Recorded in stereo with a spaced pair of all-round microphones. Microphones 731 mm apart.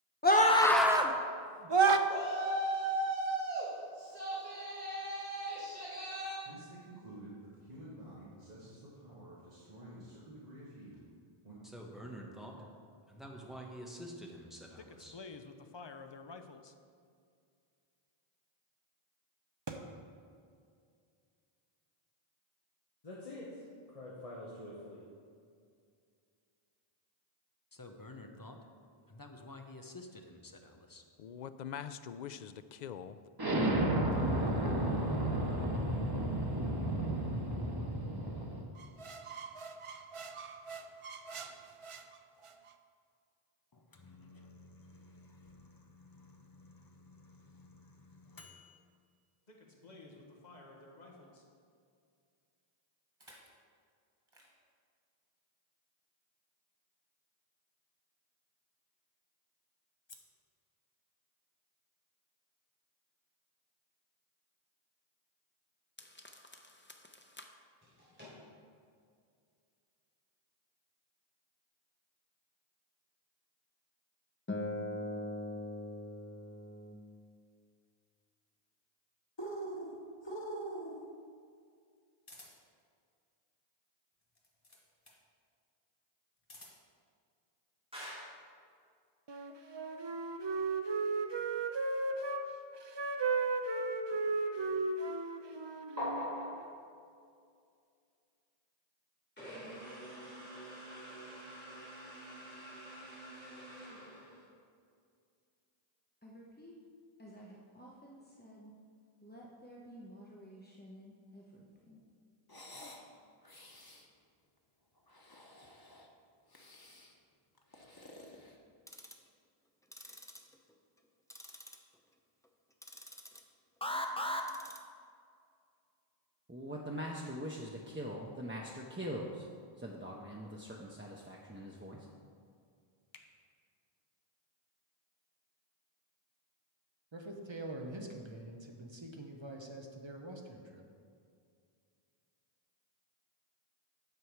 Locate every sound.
0.2 s a scream: 15° left (ahead or behind), 1.0 m; by 2.0 s 50° right (ahead or behind), 0.6 m
2.1 s a shout: 65° right (ahead or behind), 1.8 m
6.5 s a man speaking: 65° right (ahead or behind), 1.6 m
11.6 s a man speaking: centre (ahead or behind), 1.2 m
14.8 s a man speaking: 40° left (ahead or behind), 0.6 m
19.7 s a thud: 35° right (ahead or behind), 0.7 m
23.0 s a man speaking: 50° left (ahead or behind), 1.3 m
27.7 s a man speaking: 30° left (ahead or behind), 0.8 m
31.2 s a man speaking: 75° left (ahead or behind), 0.6 m
33.4 s an explosion: 30° right (ahead or behind), 0.9 m
38.8 s a squeak: 50° right (ahead or behind), 0.5 m
43.7 s a microwave: 30° left (ahead or behind), 0.7 m
49.5 s a man speaking: 70° left (ahead or behind), 1.5 m
53.2 s crushing: 40° right (ahead or behind), 1.6 m
60.1 s scissors: 40° left (ahead or behind), 0.8 m
66.0 s frying: 15° left (ahead or behind), 0.6 m
67.8 s a drawer: 15° right (ahead or behind), 3.5 m
74.5 s a guitar: 20° left (ahead or behind), 0.6 m
79.4 s a bird: 35° left (ahead or behind), 1.1 m
82.3 s a camera shutter: 55° left (ahead or behind), 1.8 m
87.9 s a clap: 10° right (ahead or behind), 2 m
89.3 s a flute: 40° right (ahead or behind), 0.5 m
96.0 s tapping: 65° right (ahead or behind), 3 m
99.4 s a blender: 15° left (ahead or behind), 3 m
106.2 s a woman speaking: 15° left (ahead or behind), 0.9 m
112.5 s breathing: 30° left (ahead or behind), 0.9 m
118.9 s ticking: 5° left (ahead or behind), 0.6 m
123.8 s an alarm: 10° left (ahead or behind), 0.6 m
126.5 s a man speaking: 15° right (ahead or behind), 0.6 m
133.1 s a finger snap: 30° left (ahead or behind), 0.6 m
137.1 s a man speaking: 40° right (ahead or behind), 0.9 m